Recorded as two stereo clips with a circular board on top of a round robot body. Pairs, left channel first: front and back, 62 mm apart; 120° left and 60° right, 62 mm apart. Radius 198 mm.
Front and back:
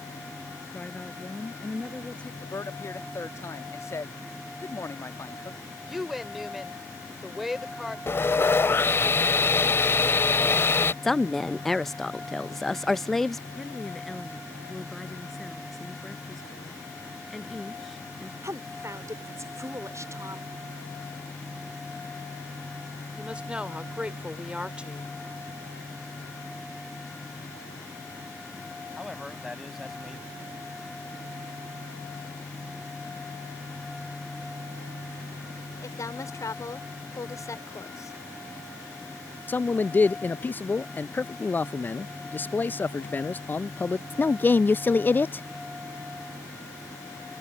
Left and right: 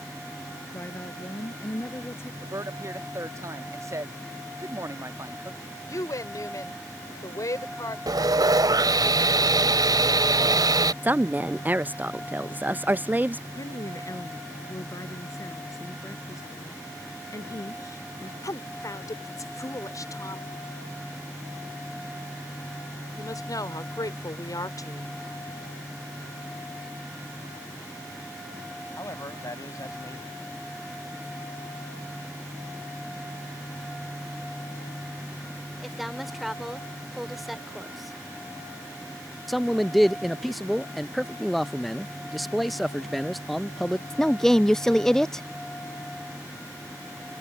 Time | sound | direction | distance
0.7 | a woman speaking | 70° left | ?
2.4 | a man speaking | 30° right | ?
5.9 | a woman speaking | 95° left | ?
8.1 | sawing | 50° right | ?
11.0 | a woman speaking | 80° right | ?
13.6 | a woman speaking | 90° left | ?
18.4 | a woman speaking | 145° left | ?
23.2 | a woman speaking | 110° left | ?
29.0 | a man speaking | 95° left | ?
35.8 | a woman speaking | 30° left | ?
39.5 | a man speaking | 30° left | ?
44.1 | a woman speaking | 40° left | ?